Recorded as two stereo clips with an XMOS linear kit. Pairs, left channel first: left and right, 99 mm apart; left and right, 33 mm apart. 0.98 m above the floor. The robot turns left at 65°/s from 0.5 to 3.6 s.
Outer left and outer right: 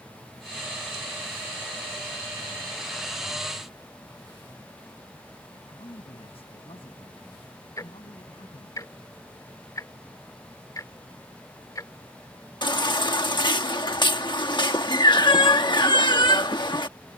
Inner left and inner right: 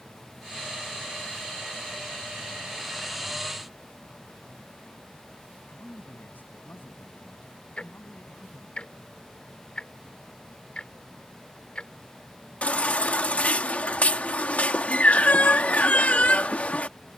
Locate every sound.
5.5 s a man speaking: 75° left (ahead or behind)
7.8 s ticking: 35° left (ahead or behind)
12.6 s a baby crying: 50° left (ahead or behind)